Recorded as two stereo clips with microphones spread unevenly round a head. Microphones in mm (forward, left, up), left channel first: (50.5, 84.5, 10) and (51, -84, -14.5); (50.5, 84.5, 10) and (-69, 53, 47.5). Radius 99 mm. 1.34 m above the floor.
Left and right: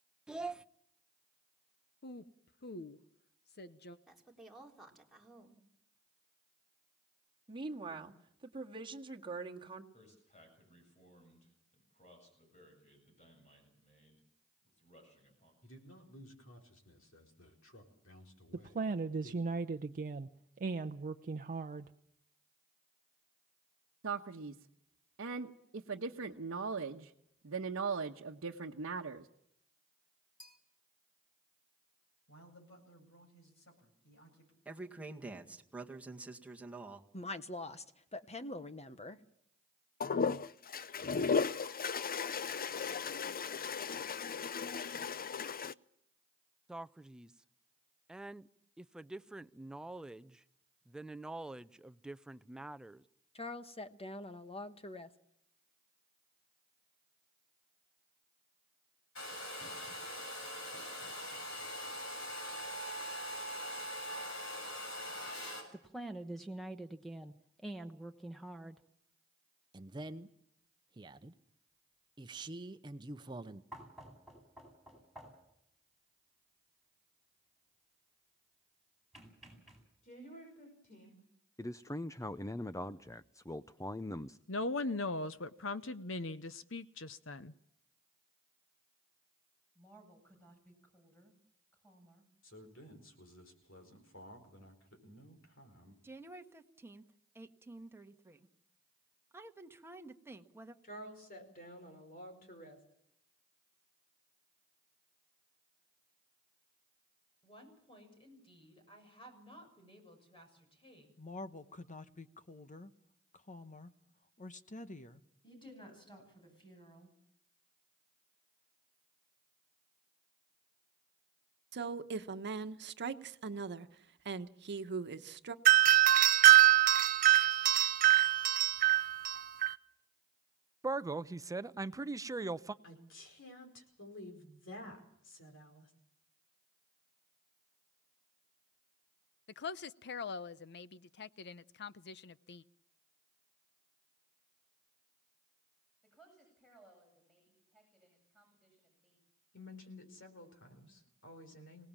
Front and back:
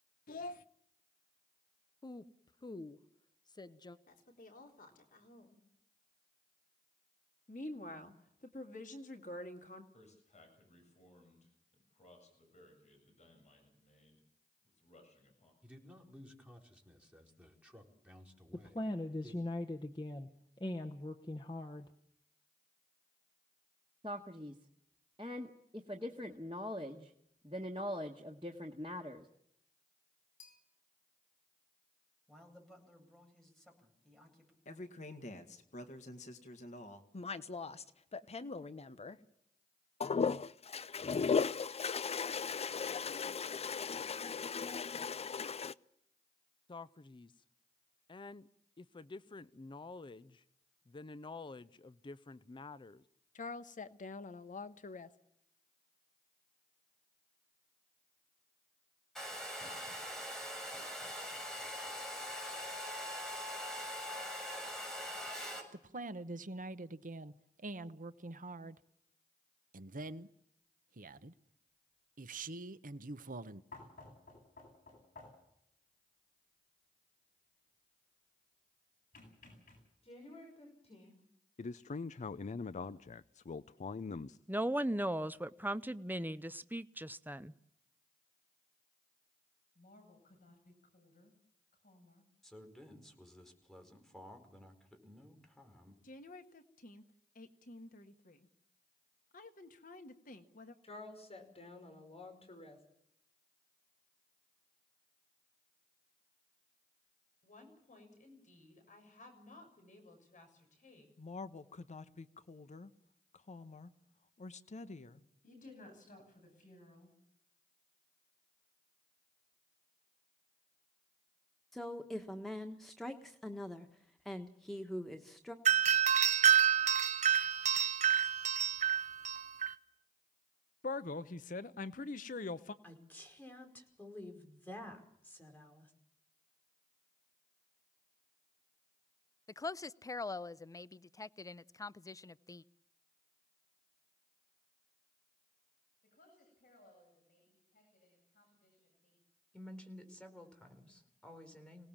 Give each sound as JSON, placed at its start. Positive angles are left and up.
{"t": 0.3, "sound": "a child speaking", "azimuth_deg": -5, "distance_m": 0.8}
{"t": 2.0, "sound": "a woman speaking", "azimuth_deg": 65, "distance_m": 1.0}
{"t": 4.1, "sound": "a woman speaking", "azimuth_deg": 0, "distance_m": 3.5}
{"t": 7.5, "sound": "a woman speaking", "azimuth_deg": -25, "distance_m": 1.9}
{"t": 9.9, "sound": "a man speaking", "azimuth_deg": 45, "distance_m": 7.5}
{"t": 15.6, "sound": "a man speaking", "azimuth_deg": 115, "distance_m": 4.5}
{"t": 18.5, "sound": "a woman speaking", "azimuth_deg": -50, "distance_m": 0.8}
{"t": 24.0, "sound": "a man speaking", "azimuth_deg": -105, "distance_m": 1.0}
{"t": 30.4, "sound": "a bell", "azimuth_deg": 25, "distance_m": 5.5}
{"t": 32.3, "sound": "a man speaking", "azimuth_deg": 105, "distance_m": 8.0}
{"t": 34.6, "sound": "a man speaking", "azimuth_deg": -10, "distance_m": 1.9}
{"t": 37.1, "sound": "a woman speaking", "azimuth_deg": 35, "distance_m": 1.2}
{"t": 40.0, "sound": "a toilet flushing", "azimuth_deg": 50, "distance_m": 0.5}
{"t": 46.7, "sound": "a man speaking", "azimuth_deg": -10, "distance_m": 0.6}
{"t": 53.4, "sound": "a woman speaking", "azimuth_deg": 35, "distance_m": 1.2}
{"t": 59.1, "sound": "a hair dryer", "azimuth_deg": 105, "distance_m": 7.0}
{"t": 65.7, "sound": "a woman speaking", "azimuth_deg": 180, "distance_m": 1.0}
{"t": 69.7, "sound": "a man speaking", "azimuth_deg": -150, "distance_m": 0.8}
{"t": 73.7, "sound": "knocking", "azimuth_deg": 0, "distance_m": 9.0}
{"t": 80.0, "sound": "a woman speaking", "azimuth_deg": 55, "distance_m": 6.0}
{"t": 81.6, "sound": "a man speaking", "azimuth_deg": 15, "distance_m": 0.6}
{"t": 84.5, "sound": "a woman speaking", "azimuth_deg": 110, "distance_m": 0.6}
{"t": 89.8, "sound": "a woman speaking", "azimuth_deg": 15, "distance_m": 7.0}
{"t": 92.4, "sound": "a man speaking", "azimuth_deg": 105, "distance_m": 5.0}
{"t": 96.0, "sound": "a woman speaking", "azimuth_deg": -15, "distance_m": 1.6}
{"t": 100.8, "sound": "a woman speaking", "azimuth_deg": 55, "distance_m": 5.5}
{"t": 107.4, "sound": "a woman speaking", "azimuth_deg": 35, "distance_m": 7.0}
{"t": 111.2, "sound": "a woman speaking", "azimuth_deg": 45, "distance_m": 1.1}
{"t": 115.4, "sound": "a woman speaking", "azimuth_deg": 30, "distance_m": 10.0}
{"t": 121.7, "sound": "a woman speaking", "azimuth_deg": -75, "distance_m": 1.1}
{"t": 125.7, "sound": "a doorbell", "azimuth_deg": -120, "distance_m": 0.5}
{"t": 130.8, "sound": "a man speaking", "azimuth_deg": -20, "distance_m": 0.7}
{"t": 132.8, "sound": "a woman speaking", "azimuth_deg": 90, "distance_m": 5.0}
{"t": 139.5, "sound": "a woman speaking", "azimuth_deg": 85, "distance_m": 0.6}
{"t": 146.0, "sound": "a woman speaking", "azimuth_deg": 5, "distance_m": 8.5}
{"t": 149.5, "sound": "a woman speaking", "azimuth_deg": 100, "distance_m": 4.0}